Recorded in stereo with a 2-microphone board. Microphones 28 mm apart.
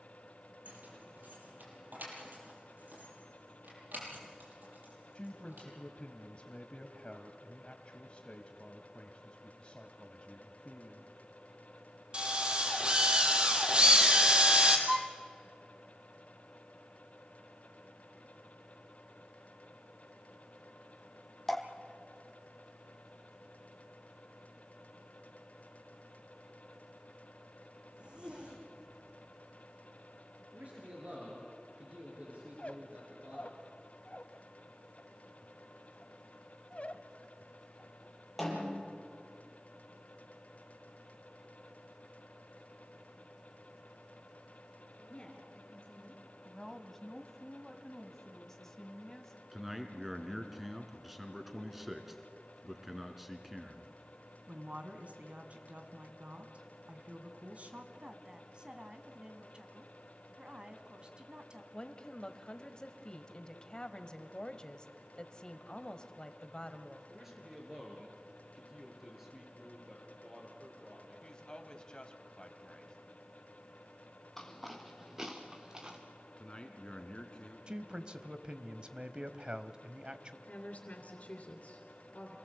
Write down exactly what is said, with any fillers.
Few principal opinions may be upheld in the actual state of our acquaintance with the psychology of feeling. The risk of being alone, continuing to speak only without the thought of Well, there's no fool like an old fool, is the saying is. Tonight we are near camp, December twenty-sixth, but cannot see Cairn. When water is the object of my thought, I feel the cool shock about that, said I with an inward chuckle. For I, of course, did not tell. One can look hundreds of feet into caverns and gorges that seem almost like the bottom of. The risk to be alone, to yield to the sweet mood that the thought of her brought me. He's always just, replied Grace. Tonight we are near camp. Few principal opinions may be upheld in the actual. Amherst, Massachusetts, August.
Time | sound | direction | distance
0.7 | keys jangling | 65° right (ahead or behind) | 6 m
5.2 | a man speaking | 40° left (ahead or behind) | 1.4 m
12.1 | a drill | 35° right (ahead or behind) | 3.5 m
14.9 | a violin | 10° right (ahead or behind) | 0.9 m
21.5 | dripping | centre (ahead or behind) | 2.0 m
27.9 | a zipper | 35° right (ahead or behind) | 5 m
30.5 | a man speaking | 45° right (ahead or behind) | 5 m
32.5 | a squeak | 45° left (ahead or behind) | 1.0 m
38.4 | a snare drum | 5° left (ahead or behind) | 6.5 m
45.0 | a woman speaking | 40° left (ahead or behind) | 4.5 m
46.5 | a woman speaking | 15° left (ahead or behind) | 2 m
49.5 | a man speaking | 10° right (ahead or behind) | 2.5 m
54.5 | a woman speaking | 45° right (ahead or behind) | 2.5 m
57.9 | a woman speaking | 30° right (ahead or behind) | 2 m
61.7 | a woman speaking | 30° left (ahead or behind) | 1.4 m
67.1 | a man speaking | 5° right (ahead or behind) | 5 m
71.2 | a woman speaking | 30° left (ahead or behind) | 1.9 m
74.4 | footsteps | 10° left (ahead or behind) | 2 m
76.4 | a man speaking | 35° left (ahead or behind) | 2.5 m
77.7 | a man speaking | 30° right (ahead or behind) | 1.2 m
80.5 | a woman speaking | 45° left (ahead or behind) | 3 m